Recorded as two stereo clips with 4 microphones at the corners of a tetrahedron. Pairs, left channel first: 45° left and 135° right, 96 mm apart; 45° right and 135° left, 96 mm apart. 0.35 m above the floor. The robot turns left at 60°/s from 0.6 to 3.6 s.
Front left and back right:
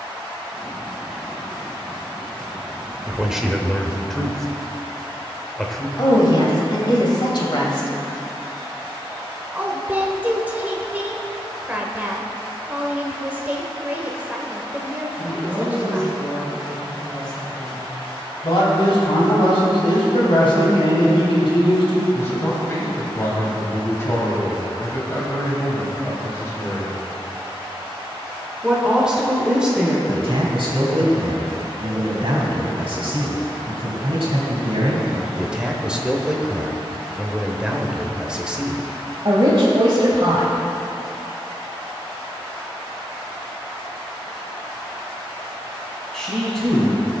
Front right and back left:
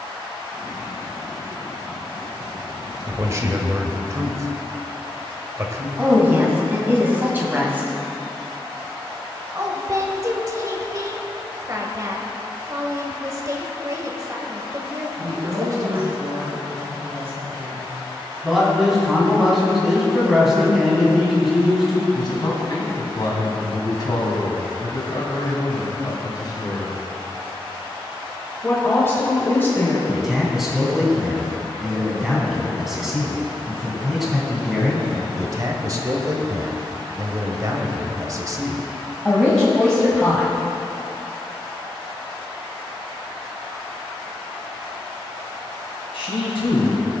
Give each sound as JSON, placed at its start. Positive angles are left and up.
{"t": 3.1, "sound": "a man speaking", "azimuth_deg": 160, "distance_m": 1.0}
{"t": 6.0, "sound": "a woman speaking", "azimuth_deg": 70, "distance_m": 2.0}
{"t": 9.5, "sound": "a woman speaking", "azimuth_deg": 160, "distance_m": 1.3}
{"t": 15.2, "sound": "a woman speaking", "azimuth_deg": 125, "distance_m": 3.5}
{"t": 18.4, "sound": "a man speaking", "azimuth_deg": 50, "distance_m": 3.0}
{"t": 22.1, "sound": "a man speaking", "azimuth_deg": -15, "distance_m": 3.0}
{"t": 28.6, "sound": "a woman speaking", "azimuth_deg": -65, "distance_m": 1.4}
{"t": 30.1, "sound": "a man speaking", "azimuth_deg": -140, "distance_m": 3.0}
{"t": 35.4, "sound": "a man speaking", "azimuth_deg": 150, "distance_m": 1.1}
{"t": 39.2, "sound": "a woman speaking", "azimuth_deg": -125, "distance_m": 1.5}
{"t": 46.1, "sound": "a man speaking", "azimuth_deg": -40, "distance_m": 4.0}